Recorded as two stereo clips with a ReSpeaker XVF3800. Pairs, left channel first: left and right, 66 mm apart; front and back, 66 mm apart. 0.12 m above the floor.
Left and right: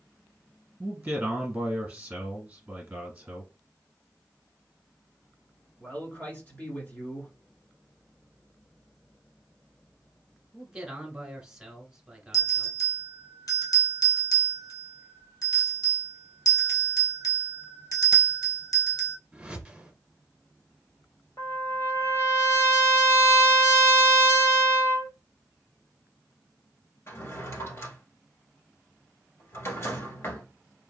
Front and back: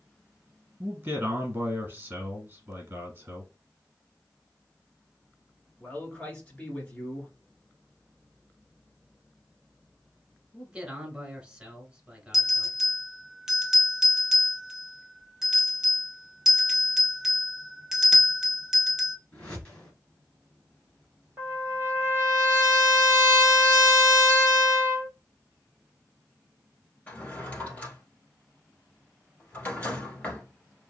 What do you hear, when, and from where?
0.8 s a man speaking: 145° right, 1.6 m
5.8 s a man speaking: 50° left, 1.3 m
10.5 s a man speaking: 145° right, 1.1 m
12.3 s a bell: 100° left, 0.9 m
19.3 s a whoosh: 40° right, 1.7 m
21.4 s a trumpet: 125° left, 1.2 m
27.1 s a drawer: 65° left, 1.3 m